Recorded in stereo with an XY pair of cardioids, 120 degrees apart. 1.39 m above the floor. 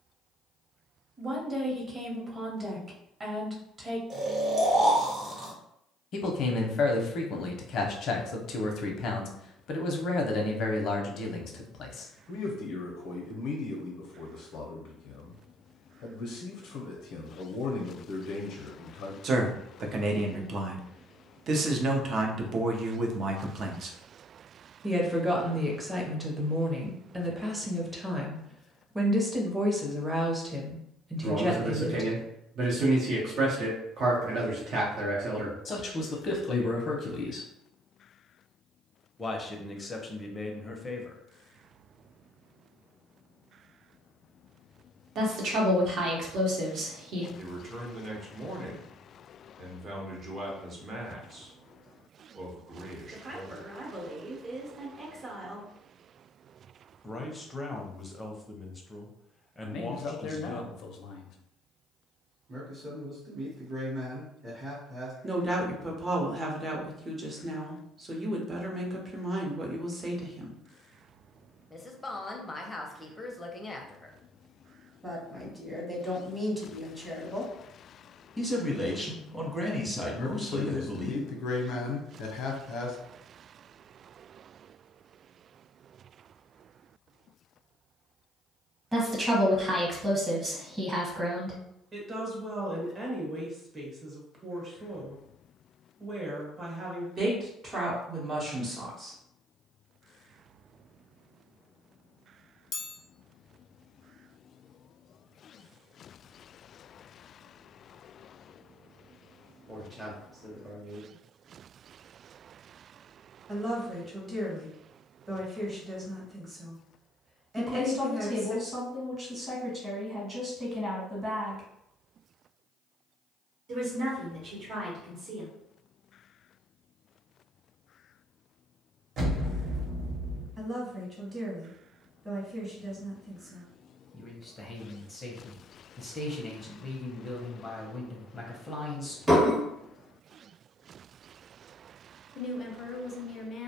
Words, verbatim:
One day he came upon deck, and take... People came in fairly frequently to cash checks of two or three pounds, but it was rare that any very large dealings took place. We of the Iroquois, immediately before the slaughter began, had received from Etienne a warning of their danger in time. Sir, the Canadian replied, this is no time to bore you with my complaints. He had forgotten the excitement of the morning and the passing of time, when distant voices aroused him into gently this opinion, but as soon as he expressed it, Carp and others attacked their ex-elder. Such was the fifth labor of Hercules. Why should an exception be made in her favor? That's the trouble with high explosives. He... He returned the next morning and found a gelatinous mass of grayish color. I believe, is an exile. Bright Stroud was Elf the Minstrel, and walked up there now with those lines. Murchison was to meet the Grey Man at half past. No doubt your papa will have it out with you just now, so you would better make up your mind what you will say to him. Missus Bond, my housekeeper, is looking after her. But, my dear, they don't mean to be uncharitable. He's a relation on Granny's side, mostly, I believe. The Grey Man at half past. That's the trouble with high explosives, he half groaned. It does well in any waste spaces of poor soil, where, by having baked trout with mushroom sauce. Or chaps that are used. I love Rachel dearly, though I fear she does not think so. And placed on the table something which the secretary had just taken out of the bag. There was nothing that she tried to conceal. I love Rachel dearly, though I fear she does not think so. He reached the haven in safety, the station agent leaving the building by a window like a flying squirrel. The new emperor was a mere man.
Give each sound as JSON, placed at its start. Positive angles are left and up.
{"t": 1.2, "sound": "a woman speaking", "azimuth_deg": -20, "distance_m": 0.9}
{"t": 4.1, "sound": "snoring", "azimuth_deg": -40, "distance_m": 0.9}
{"t": 6.1, "sound": "a man speaking", "azimuth_deg": 55, "distance_m": 0.6}
{"t": 12.3, "sound": "a man speaking", "azimuth_deg": 70, "distance_m": 0.6}
{"t": 19.2, "sound": "a man speaking", "azimuth_deg": -50, "distance_m": 0.6}
{"t": 24.8, "sound": "a woman speaking", "azimuth_deg": -15, "distance_m": 0.7}
{"t": 31.2, "sound": "a man speaking", "azimuth_deg": -60, "distance_m": 0.8}
{"t": 35.6, "sound": "a man speaking", "azimuth_deg": 40, "distance_m": 0.6}
{"t": 39.2, "sound": "a man speaking", "azimuth_deg": 20, "distance_m": 0.6}
{"t": 45.1, "sound": "a woman speaking", "azimuth_deg": -65, "distance_m": 0.9}
{"t": 47.4, "sound": "a man speaking", "azimuth_deg": -40, "distance_m": 0.9}
{"t": 53.1, "sound": "a woman speaking", "azimuth_deg": -45, "distance_m": 0.9}
{"t": 57.0, "sound": "a man speaking", "azimuth_deg": 10, "distance_m": 0.6}
{"t": 59.6, "sound": "a man speaking", "azimuth_deg": 65, "distance_m": 0.5}
{"t": 62.5, "sound": "a man speaking", "azimuth_deg": -30, "distance_m": 0.8}
{"t": 65.2, "sound": "a woman speaking", "azimuth_deg": -30, "distance_m": 0.7}
{"t": 71.7, "sound": "a woman speaking", "azimuth_deg": 15, "distance_m": 0.6}
{"t": 75.0, "sound": "a woman speaking", "azimuth_deg": -10, "distance_m": 0.9}
{"t": 78.4, "sound": "a man speaking", "azimuth_deg": -5, "distance_m": 0.8}
{"t": 80.2, "sound": "a man speaking", "azimuth_deg": 65, "distance_m": 0.7}
{"t": 88.9, "sound": "a woman speaking", "azimuth_deg": -25, "distance_m": 1.2}
{"t": 91.9, "sound": "a woman speaking", "azimuth_deg": -40, "distance_m": 1.1}
{"t": 97.2, "sound": "a woman speaking", "azimuth_deg": -45, "distance_m": 0.9}
{"t": 102.7, "sound": "a chime", "azimuth_deg": 50, "distance_m": 0.6}
{"t": 109.7, "sound": "a man speaking", "azimuth_deg": -25, "distance_m": 0.8}
{"t": 113.5, "sound": "a woman speaking", "azimuth_deg": -30, "distance_m": 1.2}
{"t": 117.6, "sound": "a woman speaking", "azimuth_deg": -25, "distance_m": 1.3}
{"t": 123.7, "sound": "a woman speaking", "azimuth_deg": -65, "distance_m": 1.0}
{"t": 129.2, "sound": "an explosion", "azimuth_deg": -60, "distance_m": 1.1}
{"t": 130.6, "sound": "a woman speaking", "azimuth_deg": -25, "distance_m": 1.2}
{"t": 134.1, "sound": "a man speaking", "azimuth_deg": 20, "distance_m": 0.6}
{"t": 139.3, "sound": "dishes clattering", "azimuth_deg": -25, "distance_m": 1.3}
{"t": 142.3, "sound": "a woman speaking", "azimuth_deg": 40, "distance_m": 0.6}